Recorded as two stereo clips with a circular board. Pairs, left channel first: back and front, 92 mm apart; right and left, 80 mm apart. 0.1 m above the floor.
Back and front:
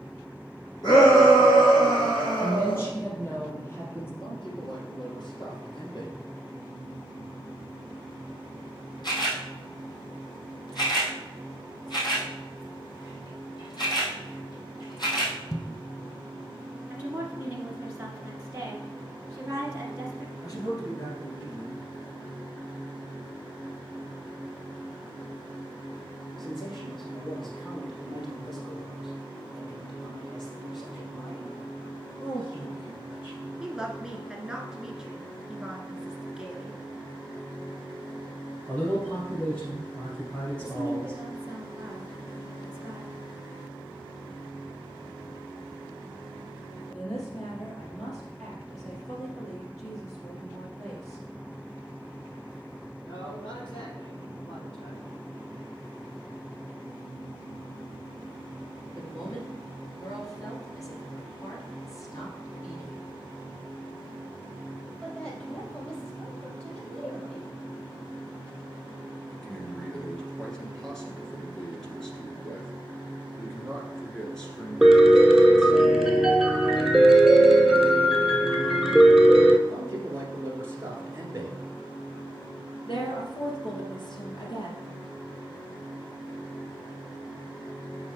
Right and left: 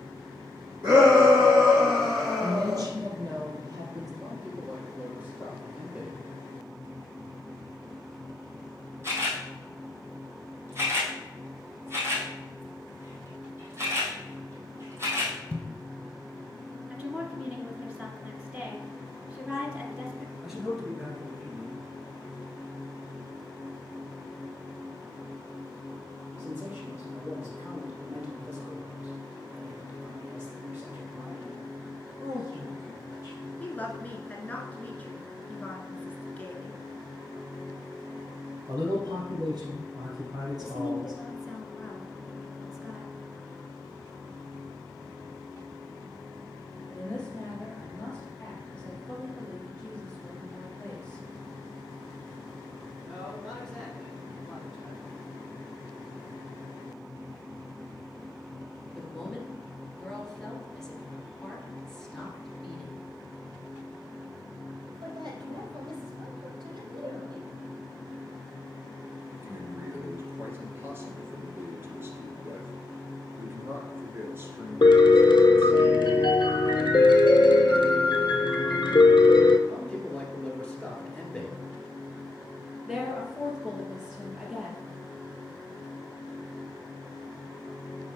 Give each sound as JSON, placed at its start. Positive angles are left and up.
{"t": 0.8, "sound": "a shout", "azimuth_deg": 145, "distance_m": 3.0}
{"t": 2.4, "sound": "a woman speaking", "azimuth_deg": 120, "distance_m": 3.5}
{"t": 4.2, "sound": "a man speaking", "azimuth_deg": 160, "distance_m": 3.0}
{"t": 9.0, "sound": "a camera shutter", "azimuth_deg": 145, "distance_m": 2.5}
{"t": 15.5, "sound": "a thud", "azimuth_deg": -160, "distance_m": 0.8}
{"t": 16.9, "sound": "a woman speaking", "azimuth_deg": 25, "distance_m": 1.4}
{"t": 20.4, "sound": "a man speaking", "azimuth_deg": 175, "distance_m": 1.9}
{"t": 26.4, "sound": "a man speaking", "azimuth_deg": 160, "distance_m": 3.0}
{"t": 32.2, "sound": "a woman speaking", "azimuth_deg": 150, "distance_m": 3.0}
{"t": 33.6, "sound": "a woman speaking", "azimuth_deg": -65, "distance_m": 1.1}
{"t": 38.7, "sound": "a man speaking", "azimuth_deg": 105, "distance_m": 3.5}
{"t": 40.6, "sound": "a woman speaking", "azimuth_deg": 15, "distance_m": 1.4}
{"t": 46.9, "sound": "a woman speaking", "azimuth_deg": -160, "distance_m": 2.0}
{"t": 53.0, "sound": "a man speaking", "azimuth_deg": -170, "distance_m": 3.0}
{"t": 59.0, "sound": "a woman speaking", "azimuth_deg": -170, "distance_m": 2.0}
{"t": 65.0, "sound": "a woman speaking", "azimuth_deg": 100, "distance_m": 2.5}
{"t": 69.3, "sound": "a man speaking", "azimuth_deg": 105, "distance_m": 1.9}
{"t": 74.8, "sound": "a piano", "azimuth_deg": -85, "distance_m": 0.8}
{"t": 79.7, "sound": "a man speaking", "azimuth_deg": -30, "distance_m": 1.4}
{"t": 82.9, "sound": "a woman speaking", "azimuth_deg": 170, "distance_m": 2.5}